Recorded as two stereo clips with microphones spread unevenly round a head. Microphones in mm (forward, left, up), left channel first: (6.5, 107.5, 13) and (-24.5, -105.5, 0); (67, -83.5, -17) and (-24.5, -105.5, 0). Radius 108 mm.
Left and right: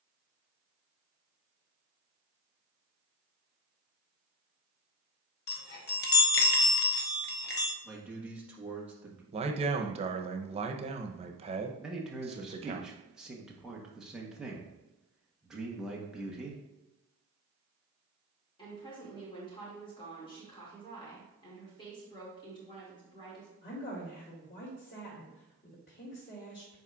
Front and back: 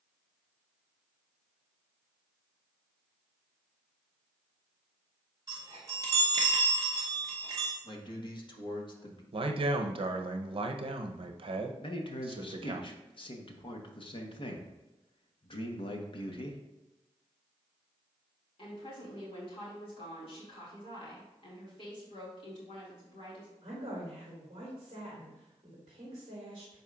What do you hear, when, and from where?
5.5 s a chime: 120° left, 0.8 m
7.8 s a man speaking: 15° right, 1.4 m
9.3 s a man speaking: 150° right, 0.8 m
11.8 s a man speaking: 10° right, 1.1 m
18.6 s a woman speaking: 10° left, 2 m
23.6 s a woman speaking: 125° left, 2 m